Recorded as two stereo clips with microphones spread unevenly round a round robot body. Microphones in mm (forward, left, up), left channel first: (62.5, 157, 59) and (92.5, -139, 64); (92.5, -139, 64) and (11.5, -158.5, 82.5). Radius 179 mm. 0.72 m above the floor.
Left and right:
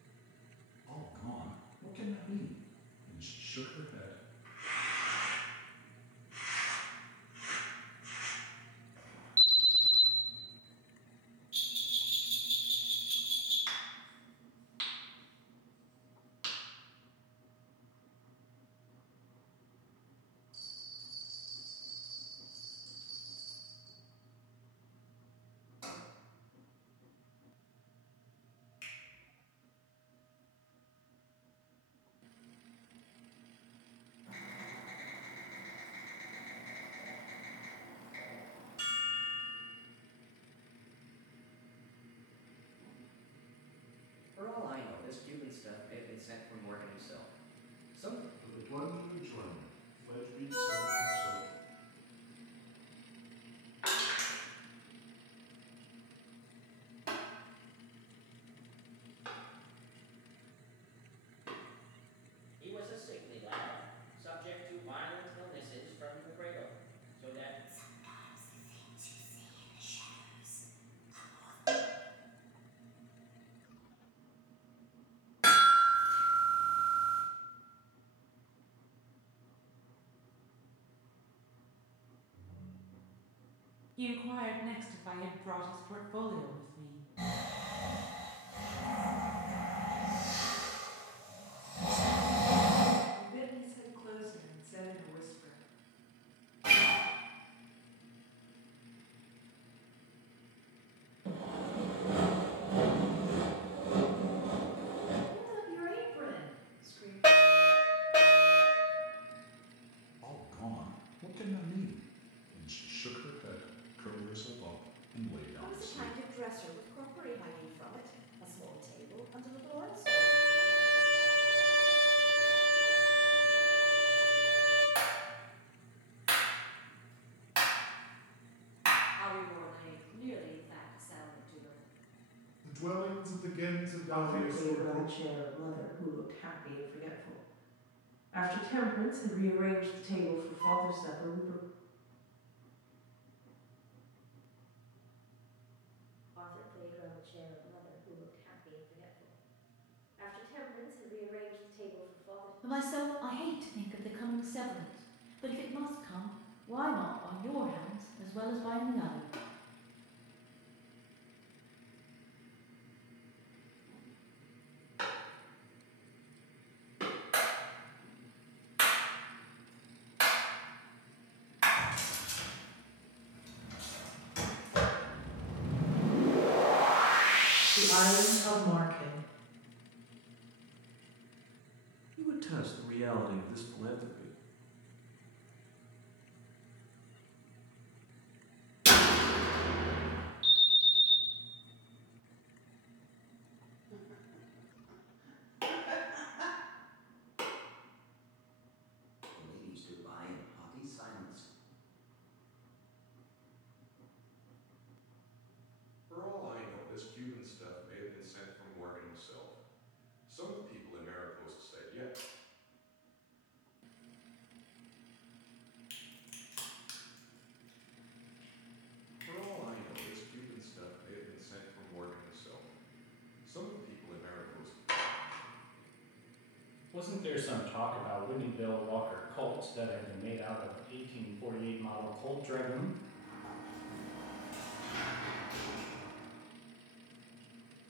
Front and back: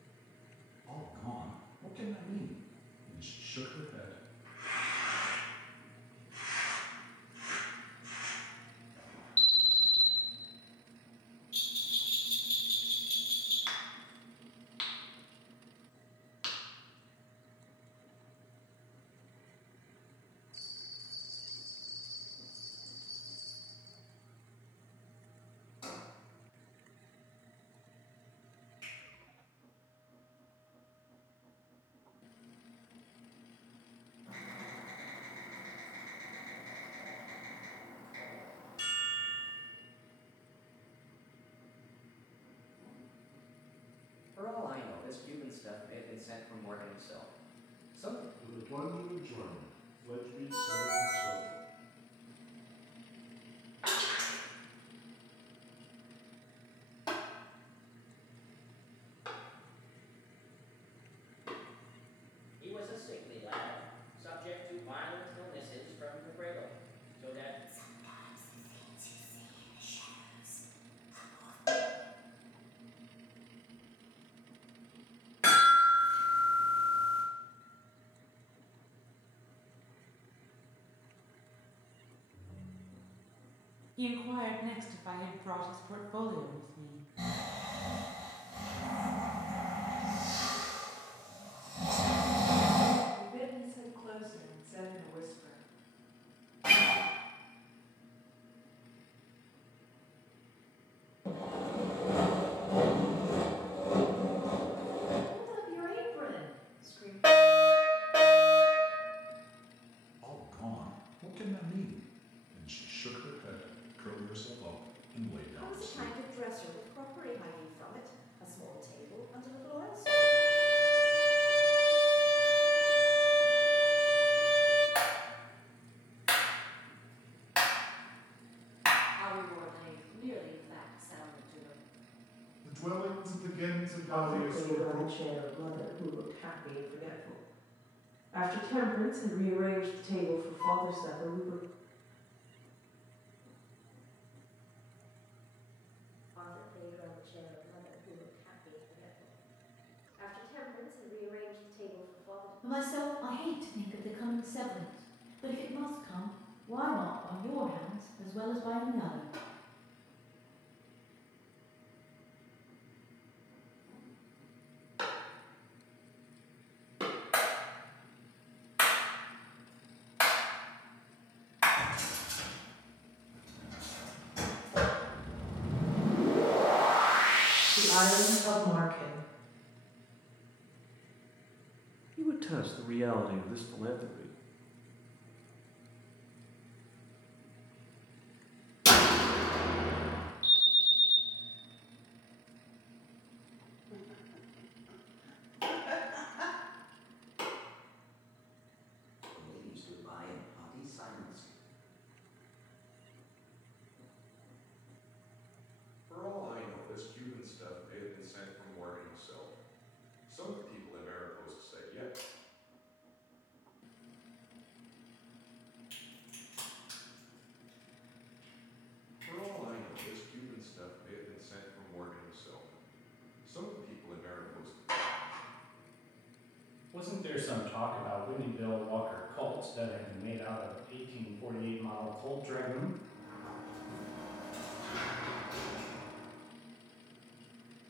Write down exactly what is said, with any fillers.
All gone? What can that mean? And she shook her head. For all I know, this Cuban stuff may have been sent from Morgan himself. Something. From the Guangdong Journal, Wedgwood Senator Social. He was a sickly lad, subject to violent illnesses from the cradle, so that sometimes the things you see in the shadows come off. He inquired next if I had brought his portfolio with me. He bit his head closer and said in a whisper, "Hold up your apron!" screamed. All gone? What can that mean? And she shook her head, curled herself up, and lay down. It was a kind of dresser with crockery hanging from it, a small table, and a little oil stove. Harry Morgan clearly that sounded to her. The dwellings of the Gens of Darius were on a chair of leather, who looked happy and forgetful. After Temperance had rearranged the table for Father's supper, we were chair of mother who looked happy and forgetful. After Temperance had rearranged the table for Father. For myself, I hate to think of the coming severance, but if it must come, why not by your hands as well as by any other? Island of Marken. You would test the reality of this philanthropy. The ladies stood by in haughty silence. For all I know, this Cuban stuff may have been sent from Morgan himself. Some of the people in Mariposa say yes. For all I know, this Cuban stuff may have been sent from Morgan himself. Some of the people in Mariposa. Wasn't there some talk about Whitney Bill Walker Colts that had been made out of eighteen forty-eight model Colt Dragoon?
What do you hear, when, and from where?
0.9 s a man speaking: 115° left, 1.6 m
4.4 s tearing paper: 165° left, 0.7 m
9.4 s an alarm: 10° right, 0.6 m
11.5 s a bell: 25° right, 1.8 m
13.7 s a crack: 75° right, 1.5 m
20.5 s a bell: 100° right, 0.6 m
25.8 s a sliding door: 10° right, 1.6 m
28.8 s a finger snap: 135° left, 0.8 m
34.3 s typing on a keyboard: 155° left, 1.3 m
38.8 s a chime: 5° right, 1.7 m
44.4 s a man speaking: 35° right, 1.1 m
48.4 s a man speaking: 125° left, 1.2 m
50.5 s a ringtone: 15° right, 2.0 m
53.8 s crushing: 100° left, 1.3 m
57.1 s tapping: 20° right, 1.6 m
59.2 s a clap: straight ahead, 1.6 m
62.6 s a man speaking: 25° right, 1.9 m
67.7 s whispering: straight ahead, 1.0 m
71.7 s a cowbell: 5° right, 0.6 m
75.4 s a chime: 25° left, 1.3 m
82.3 s a ringtone: 105° right, 0.6 m
84.0 s a woman speaking: 150° right, 0.5 m
87.2 s snoring: 175° left, 0.8 m
93.1 s a woman speaking: 105° left, 0.9 m
96.6 s a guitar: 60° right, 1.5 m
101.2 s sawing: 35° right, 0.9 m
105.3 s a woman speaking: 35° right, 1.7 m
107.2 s a fire alarm: 120° left, 1.6 m
110.2 s a man speaking: 45° left, 0.6 m
115.6 s a woman speaking: 30° right, 1.9 m
120.1 s a violin: 30° right, 1.7 m
125.0 s a clap: 60° right, 1.5 m
129.2 s a woman speaking: 160° left, 1.0 m
132.6 s a man speaking: 80° left, 0.8 m
134.1 s a woman speaking: 145° left, 1.2 m
140.6 s a flute: 30° right, 1.5 m
146.3 s a woman speaking: 30° right, 1.6 m
152.6 s a woman speaking: 5° left, 0.7 m
159.3 s tapping: 135° left, 0.6 m
165.0 s a clap: 150° right, 1.0 m
167.3 s a clap: 45° right, 1.8 m
171.8 s a drawer: 85° left, 0.6 m
175.0 s a whoosh: straight ahead, 1.2 m
177.8 s a woman speaking: 55° left, 0.9 m
182.2 s a man speaking: 80° right, 0.6 m
188.8 s a door slam: 30° right, 1.7 m
190.4 s an alarm: 100° right, 0.9 m
193.9 s laughter: 30° right, 0.9 m
195.6 s chopping: 15° left, 1.3 m
199.3 s a man speaking: 10° right, 1.6 m
206.1 s a man speaking: 40° right, 1.6 m
212.1 s a camera shutter: 40° right, 1.8 m
215.9 s a crack: 55° left, 0.7 m
219.3 s a man speaking: 35° left, 0.8 m
224.9 s dishes clattering: 45° left, 0.6 m
226.9 s a man speaking: 35° left, 1.3 m
233.0 s a sliding door: 125° left, 0.9 m